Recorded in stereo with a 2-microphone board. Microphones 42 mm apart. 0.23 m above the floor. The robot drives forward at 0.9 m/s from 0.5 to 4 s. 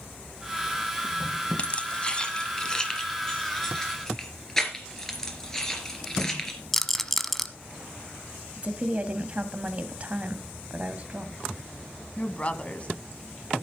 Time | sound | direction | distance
1.6 | keys jangling | 30° left (ahead or behind) | 1.0 m
6.7 | a rattle | 10° left (ahead or behind) | 0.9 m
8.6 | a woman speaking | 30° right (ahead or behind) | 1.3 m
12.2 | a woman speaking | 30° left (ahead or behind) | 1.3 m